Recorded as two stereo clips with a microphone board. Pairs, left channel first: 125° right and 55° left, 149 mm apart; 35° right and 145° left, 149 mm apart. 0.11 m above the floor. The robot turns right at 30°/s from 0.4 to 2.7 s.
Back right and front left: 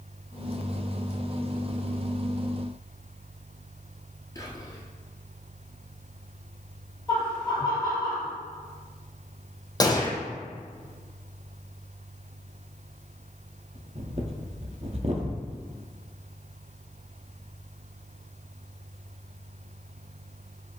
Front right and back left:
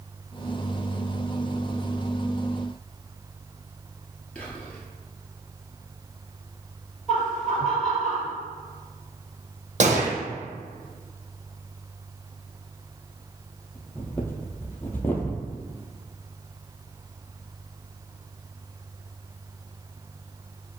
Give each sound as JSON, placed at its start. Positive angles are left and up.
{"t": 4.3, "sound": "whispering", "azimuth_deg": -105, "distance_m": 1.3}
{"t": 7.1, "sound": "laughter", "azimuth_deg": -125, "distance_m": 1.9}
{"t": 9.8, "sound": "a gunshot", "azimuth_deg": 175, "distance_m": 0.7}
{"t": 13.8, "sound": "breathing", "azimuth_deg": 35, "distance_m": 0.6}